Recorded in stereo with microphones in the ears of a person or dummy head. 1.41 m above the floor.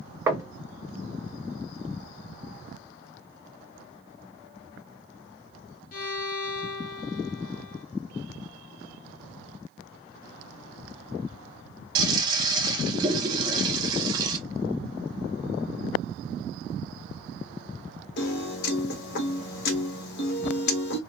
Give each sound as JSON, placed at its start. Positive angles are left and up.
{"t": 0.3, "sound": "knocking", "side_deg": -10, "distance_m": 0.9}
{"t": 5.9, "sound": "a violin", "side_deg": 45, "distance_m": 0.7}
{"t": 11.9, "sound": "a toilet flushing", "side_deg": -30, "distance_m": 1.0}
{"t": 18.2, "sound": "a piano", "side_deg": 60, "distance_m": 1.1}